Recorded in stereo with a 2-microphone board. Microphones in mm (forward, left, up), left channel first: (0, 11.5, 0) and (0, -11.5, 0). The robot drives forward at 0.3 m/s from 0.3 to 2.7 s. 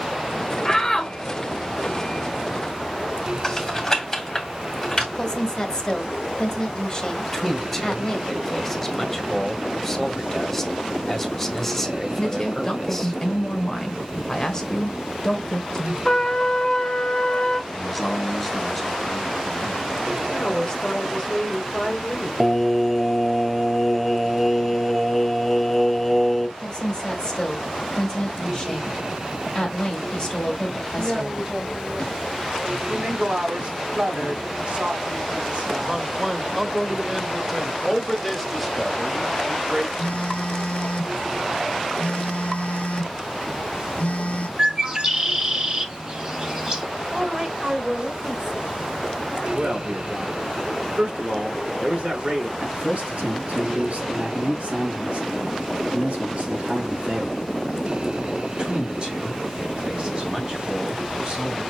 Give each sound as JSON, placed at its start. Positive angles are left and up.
{"t": 0.7, "sound": "a shout", "side_deg": 20, "distance_m": 1.3}
{"t": 3.4, "sound": "typing on a keyboard", "side_deg": 20, "distance_m": 1.8}
{"t": 5.2, "sound": "a woman speaking", "side_deg": 30, "distance_m": 1.5}
{"t": 7.3, "sound": "a man speaking", "side_deg": 10, "distance_m": 1.6}
{"t": 12.2, "sound": "a woman speaking", "side_deg": 25, "distance_m": 1.5}
{"t": 16.1, "sound": "a trumpet", "side_deg": 30, "distance_m": 0.6}
{"t": 17.7, "sound": "a man speaking", "side_deg": 5, "distance_m": 1.7}
{"t": 20.3, "sound": "a woman speaking", "side_deg": 20, "distance_m": 1.3}
{"t": 22.4, "sound": "singing", "side_deg": 0, "distance_m": 1.0}
{"t": 26.6, "sound": "a woman speaking", "side_deg": 35, "distance_m": 1.6}
{"t": 31.0, "sound": "a woman speaking", "side_deg": -40, "distance_m": 1.8}
{"t": 32.8, "sound": "a woman speaking", "side_deg": -60, "distance_m": 1.8}
{"t": 35.9, "sound": "a man speaking", "side_deg": -15, "distance_m": 0.9}
{"t": 37.8, "sound": "a man speaking", "side_deg": 0, "distance_m": 1.2}
{"t": 40.0, "sound": "a phone buzzing", "side_deg": 80, "distance_m": 0.5}
{"t": 44.6, "sound": "a bird", "side_deg": -35, "distance_m": 1.8}
{"t": 47.1, "sound": "a woman speaking", "side_deg": -35, "distance_m": 1.6}
{"t": 49.5, "sound": "a man speaking", "side_deg": -75, "distance_m": 4.0}
{"t": 52.6, "sound": "a man speaking", "side_deg": -70, "distance_m": 4.0}
{"t": 58.6, "sound": "a man speaking", "side_deg": -45, "distance_m": 2.5}